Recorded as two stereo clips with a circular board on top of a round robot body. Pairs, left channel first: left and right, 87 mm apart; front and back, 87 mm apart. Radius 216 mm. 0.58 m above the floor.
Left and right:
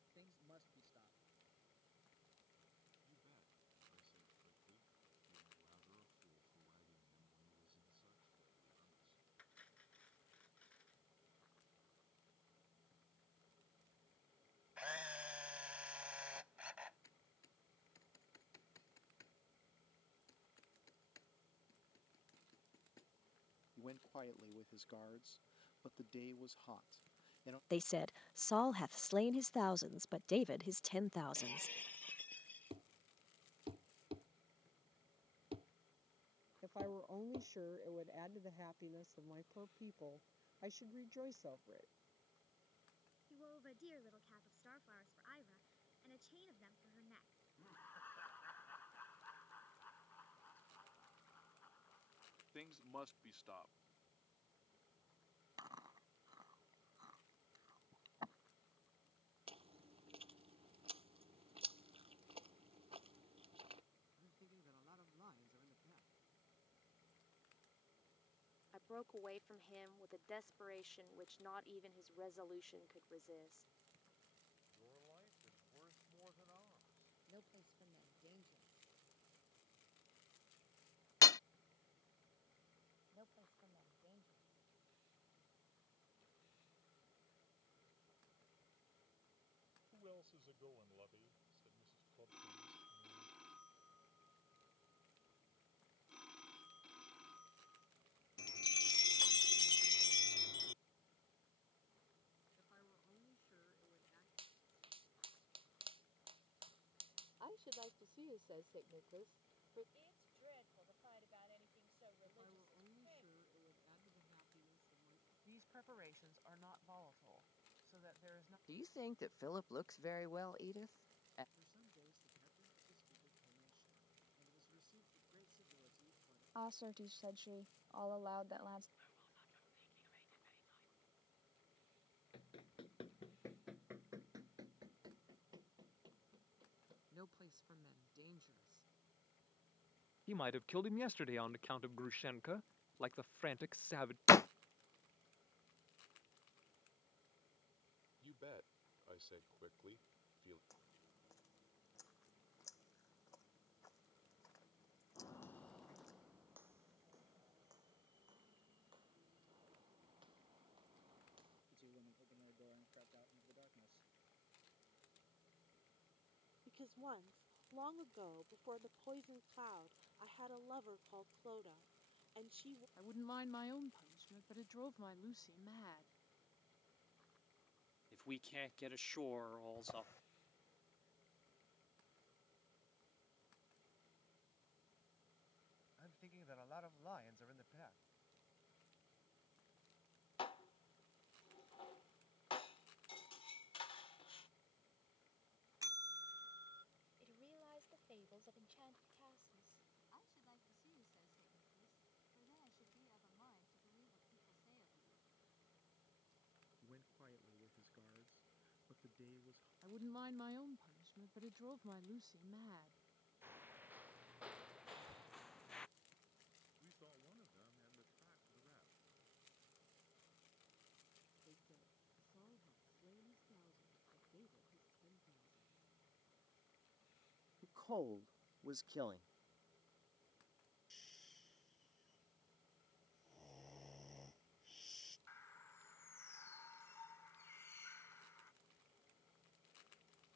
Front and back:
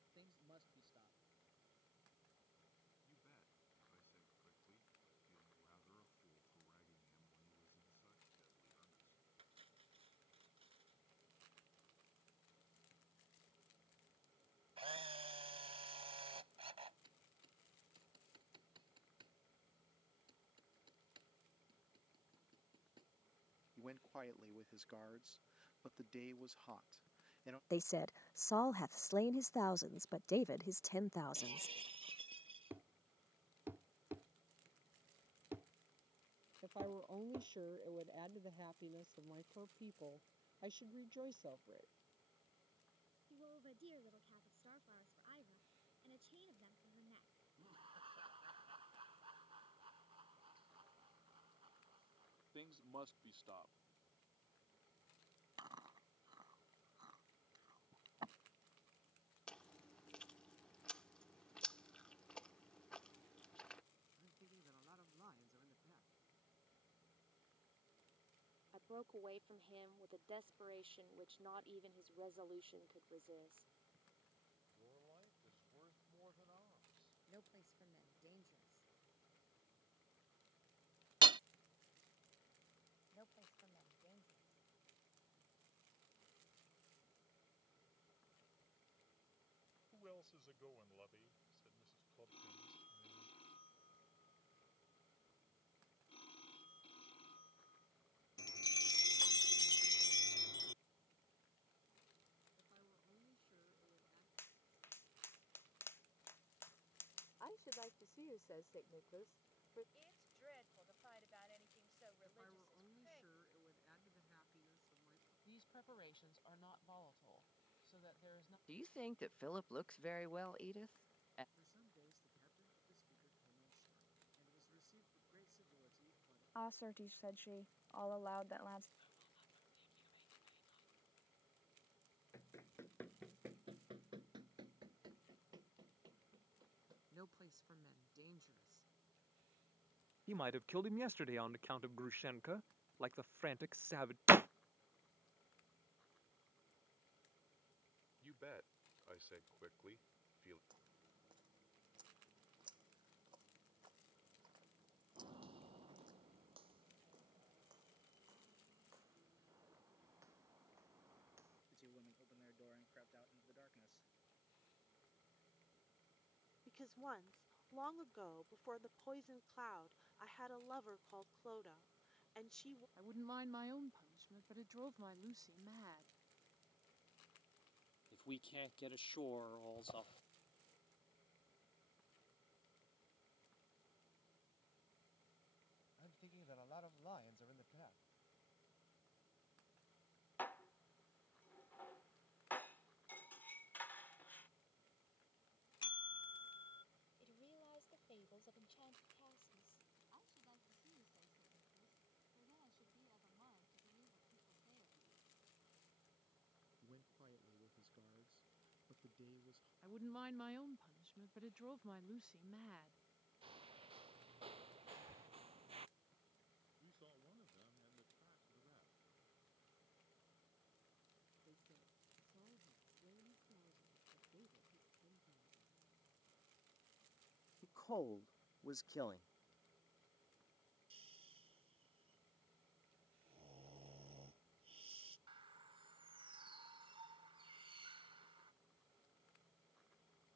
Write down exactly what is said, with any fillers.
Things must be stopped. You bet, I said quickly, feeling rather a fool for ragging him when he was in such deadly earnest. He went quietly with his guards, but the day was hot. They said, Saul hath slain his thousands, but David his ten thousands. If I were only sure it would add to the happiness of my poor people, I should rejoice over it. He wove a dear little cap of starflowers for Ivra, and a chain of them for her neck. Things must be stopped. Lions are in the camp. I broke away from him with a desperation which not even his resolution could resist. Your life is worth more than ours. No place for men, dangerous. No place for men, dangerous. Who else is a-goin', lovey? Said Missus Clubkins. I should like to see you, says Saint Nicholas. But it's dreadful to fight about anything so religious. If I were only sure it would add to the happiness of my... These preparations are not volatile, so that there is no... Do you think that Philip looks very well, Edith? For some days the captain of the speaker came on shore, and was received with great civility. Ah, certes, said she, all aloud that lads... No place for men, dangerous. He might have killed him yesterday on account of Grushenka, like the frantic savage. You bet, I said quickly, feeling. The two women opened their door and crept out into the darkness. Because once, long ago, before the poison cloud, I had a lover called Clodagh, and she... I wouldn't mind my own punishment, but it drove my Lucy mad. If we can't get ashore, all's up. I'm thinking that a lot of lions are in the path. The fables of enchanted castles. I should like to see you, says Saint Nicholas, for then I should be of a mind to believe what people say of you. He went quietly with his guards, but the day was... I wouldn't mind my own punishment, but it drove my Lucy mad. We saw one of them and the track of the rest. They said, Saul hath slain his thousands, but David his ten thousand. The cold was killing.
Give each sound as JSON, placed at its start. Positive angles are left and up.
{"t": 0.1, "sound": "a man speaking", "azimuth_deg": -140}
{"t": 3.0, "sound": "a man speaking", "azimuth_deg": -70}
{"t": 9.4, "sound": "cutlery clinking", "azimuth_deg": 165}
{"t": 14.8, "sound": "a camera shutter", "azimuth_deg": -170}
{"t": 17.0, "sound": "typing on a keyboard", "azimuth_deg": 145}
{"t": 23.8, "sound": "a man speaking", "azimuth_deg": 100}
{"t": 27.7, "sound": "a woman speaking", "azimuth_deg": 10}
{"t": 31.4, "sound": "breaking glass", "azimuth_deg": 160}
{"t": 32.7, "sound": "a thud", "azimuth_deg": -110}
{"t": 36.6, "sound": "a woman speaking", "azimuth_deg": -145}
{"t": 43.3, "sound": "a woman speaking", "azimuth_deg": -175}
{"t": 47.6, "sound": "laughter", "azimuth_deg": 160}
{"t": 52.5, "sound": "a man speaking", "azimuth_deg": -175}
{"t": 55.6, "sound": "chewing", "azimuth_deg": -140}
{"t": 59.5, "sound": "chewing", "azimuth_deg": -80}
{"t": 64.2, "sound": "a man speaking", "azimuth_deg": -130}
{"t": 68.7, "sound": "a woman speaking", "azimuth_deg": 175}
{"t": 74.7, "sound": "a man speaking", "azimuth_deg": -155}
{"t": 77.3, "sound": "a woman speaking", "azimuth_deg": -130}
{"t": 81.2, "sound": "hammering", "azimuth_deg": 145}
{"t": 83.1, "sound": "a woman speaking", "azimuth_deg": -60}
{"t": 89.9, "sound": "a man speaking", "azimuth_deg": -95}
{"t": 92.3, "sound": "a phone ringing", "azimuth_deg": -5}
{"t": 98.4, "sound": "a chime", "azimuth_deg": 45}
{"t": 102.6, "sound": "a woman speaking", "azimuth_deg": 160}
{"t": 104.4, "sound": "a pop", "azimuth_deg": -65}
{"t": 107.4, "sound": "a woman speaking", "azimuth_deg": -60}
{"t": 109.9, "sound": "a woman speaking", "azimuth_deg": -90}
{"t": 112.2, "sound": "a woman speaking", "azimuth_deg": -90}
{"t": 115.5, "sound": "a woman speaking", "azimuth_deg": -30}
{"t": 118.7, "sound": "a woman speaking", "azimuth_deg": 70}
{"t": 121.5, "sound": "a man speaking", "azimuth_deg": -130}
{"t": 126.5, "sound": "a woman speaking", "azimuth_deg": -65}
{"t": 129.0, "sound": "whispering", "azimuth_deg": 20}
{"t": 132.3, "sound": "running footsteps", "azimuth_deg": 55}
{"t": 137.1, "sound": "a woman speaking", "azimuth_deg": -135}
{"t": 140.3, "sound": "a man speaking", "azimuth_deg": 145}
{"t": 144.3, "sound": "a door slam", "azimuth_deg": 125}
{"t": 148.2, "sound": "a man speaking", "azimuth_deg": -110}
{"t": 150.7, "sound": "chewing", "azimuth_deg": 145}
{"t": 155.2, "sound": "footsteps", "azimuth_deg": 145}
{"t": 161.7, "sound": "a man speaking", "azimuth_deg": -95}
{"t": 166.7, "sound": "a woman speaking", "azimuth_deg": -85}
{"t": 173.0, "sound": "a woman speaking", "azimuth_deg": 135}
{"t": 178.1, "sound": "a man speaking", "azimuth_deg": 5}
{"t": 179.8, "sound": "a drawer", "azimuth_deg": 25}
{"t": 186.0, "sound": "a man speaking", "azimuth_deg": 15}
{"t": 190.4, "sound": "dishes clattering", "azimuth_deg": 70}
{"t": 195.8, "sound": "a bell", "azimuth_deg": -40}
{"t": 197.2, "sound": "a woman speaking", "azimuth_deg": -15}
{"t": 200.1, "sound": "a woman speaking", "azimuth_deg": 140}
{"t": 206.8, "sound": "a man speaking", "azimuth_deg": -160}
{"t": 209.8, "sound": "a woman speaking", "azimuth_deg": -105}
{"t": 213.4, "sound": "footsteps", "azimuth_deg": -155}
{"t": 214.9, "sound": "breathing", "azimuth_deg": -125}
{"t": 216.8, "sound": "a man speaking", "azimuth_deg": -155}
{"t": 221.4, "sound": "a woman speaking", "azimuth_deg": 165}
{"t": 227.6, "sound": "a woman speaking", "azimuth_deg": -50}
{"t": 230.9, "sound": "snoring", "azimuth_deg": 180}
{"t": 235.3, "sound": "a bird", "azimuth_deg": 155}